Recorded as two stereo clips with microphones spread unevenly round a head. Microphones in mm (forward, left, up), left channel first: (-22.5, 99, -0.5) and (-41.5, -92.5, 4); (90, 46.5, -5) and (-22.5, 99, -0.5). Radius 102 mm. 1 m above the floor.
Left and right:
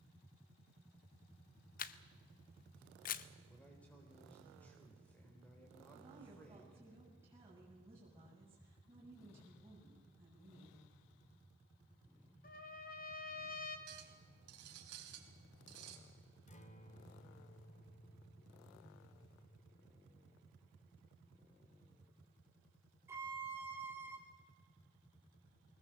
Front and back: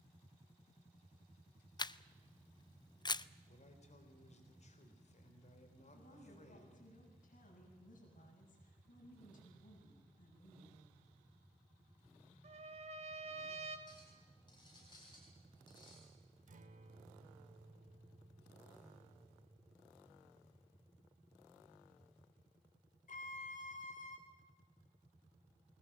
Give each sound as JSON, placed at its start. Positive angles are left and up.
{"t": 1.8, "sound": "a camera shutter", "azimuth_deg": 35, "distance_m": 0.6}
{"t": 3.5, "sound": "a man speaking", "azimuth_deg": 0, "distance_m": 4.0}
{"t": 5.9, "sound": "a woman speaking", "azimuth_deg": -15, "distance_m": 8.0}
{"t": 12.4, "sound": "a trumpet", "azimuth_deg": 125, "distance_m": 2.0}
{"t": 13.9, "sound": "a clink", "azimuth_deg": -95, "distance_m": 3.5}
{"t": 16.5, "sound": "a guitar", "azimuth_deg": 140, "distance_m": 2.0}
{"t": 23.1, "sound": "a violin", "azimuth_deg": -15, "distance_m": 2.5}